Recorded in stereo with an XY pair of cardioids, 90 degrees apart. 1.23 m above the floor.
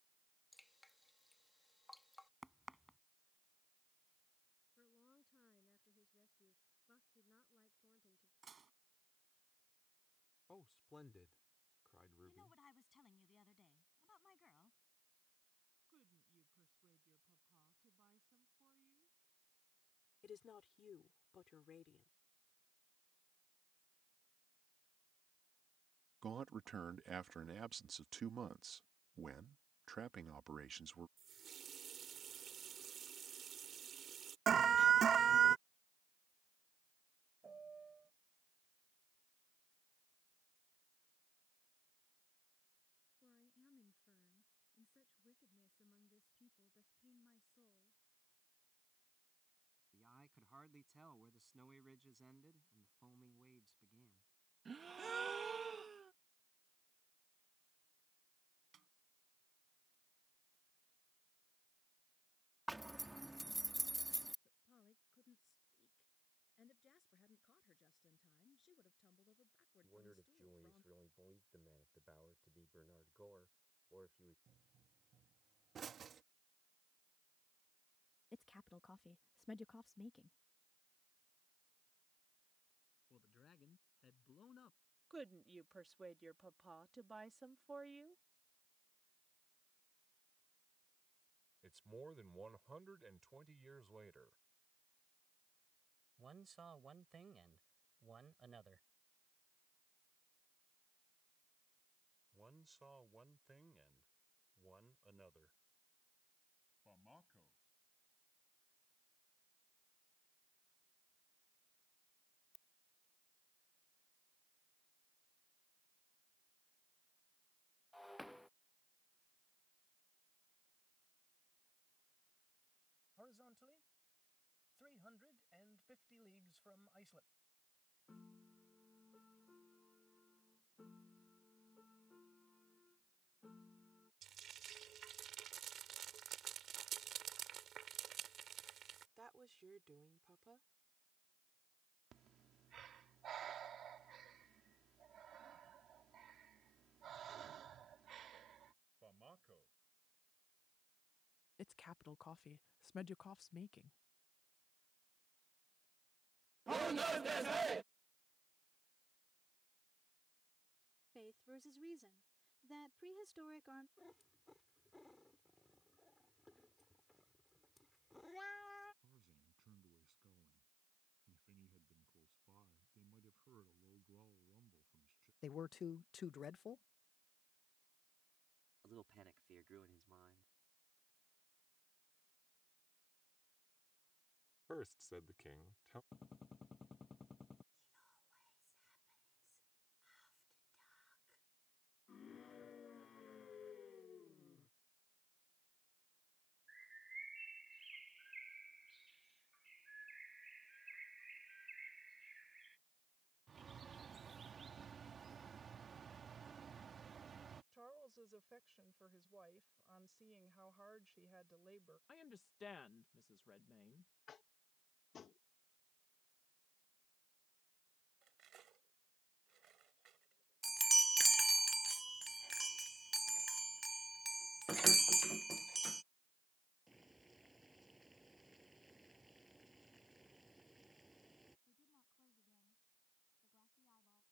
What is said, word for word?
For a long time after his rescue, Buck did not like Thornton to... Oh, splendid, cried Ruby. You know what I was telling you the other day, about my girl? Couldn't you persuade your papa to buy some for you? It is not you, but your radiant. Gaunt returned after an absence of two months, when trapping operations were... For I am infirm, and such wickedness among this people doth pain my soul. The eye could hardly tell where the snowy ridges ended and the foaming waves began. But Polly couldn't speak, and if Jasper hadn't caught her just in time, she would have tumbled over backward. He wondered if Julius really believed the man at the Bower to be Bernard Gore, or if he would... It's capital coffee. Smedyakov's making. Well, the dragon had blown up. Couldn't you persuade your papa to buy some for you? It's more than one hundred twenty years later. One saw one thing and one another. One saw one thing and one another. Bamako. Horizontally, three hundred fifty leagues from Iceland. That was your doing, Papa? Bamako. It's capital coffee. Smedyakov's making. Faith versus reason. That prehistoric arm... Tarzan turned away scowling. If any had been close by, they might have heard a low growl rumble from his chest. They were too, too dreadful? A little panic fear grew in his mind. First, said the king, tell... It always happens after dark. Charles's affection for his wife, on seeing how hard she had to labor... I understand, Missus Redmayne. They did not close again. The glassy eyeballs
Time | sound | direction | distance
0.5 | dripping | 20° left | ?
2.4 | a crack | straight ahead | ?
4.8 | a woman speaking | 35° left | ?
8.4 | dishes clattering | 40° right | ?
10.5 | a man speaking | 30° left | ?
12.2 | a woman speaking | 50° left | ?
15.9 | a woman speaking | 55° right | ?
20.2 | a woman speaking | 65° left | ?
26.2 | a man speaking | 50° right | ?
31.2 | a running tap | 60° right | ?
34.5 | an alarm | 50° right | ?
37.4 | a piano | 30° right | ?
43.2 | a woman speaking | 40° left | ?
49.9 | a man speaking | 15° right | ?
54.6 | a gasp | 40° right | ?
58.7 | a snare drum | 55° right | ?
62.7 | a zipper | 5° right | ?
64.5 | a woman speaking | 60° left | ?
69.8 | a man speaking | straight ahead | ?
74.5 | a pop | 50° right | ?
78.3 | a woman speaking | 30° left | ?
83.1 | a man speaking | 60° left | ?
85.1 | a woman speaking | 20° right | ?
91.6 | a man speaking | 20° right | ?
96.2 | a man speaking | 40° right | ?
102.3 | a man speaking | 15° right | ?
106.8 | a man speaking | 20° left | ?
112.5 | a ringtone | 60° left | ?
117.9 | breaking glass | 10° left | ?
123.2 | a man speaking | 5° left | ?
128.1 | a piano | 35° left | ?
134.2 | frying | 65° right | ?
139.2 | a woman speaking | 25° right | ?
142.1 | breathing | 65° right | ?
149.0 | a man speaking | 35° right | ?
151.6 | a woman speaking | 60° left | ?
156.7 | a shout | 30° right | ?
161.2 | a woman speaking | straight ahead | ?
164.0 | a cat meowing | 20° left | ?
169.0 | a man speaking | 65° right | ?
175.4 | a man speaking | 65° left | ?
178.8 | a man speaking | 70° right | ?
184.7 | a man speaking | 15° left | ?
186.1 | a gunshot | 40° left | ?
187.7 | whispering | 15° left | ?
192.1 | a scream | 60° left | ?
196.7 | a bird | 15° right | ?
203.5 | a bird | 45° right | ?
207.7 | a woman speaking | 10° right | ?
212.1 | a woman speaking | 50° left | ?
214.3 | tapping | 65° left | ?
218.2 | cutlery clinking | 70° right | ?
220.6 | a chime | 10° right | ?
226.9 | boiling | 5° right | ?
231.7 | a woman speaking | 60° left | ?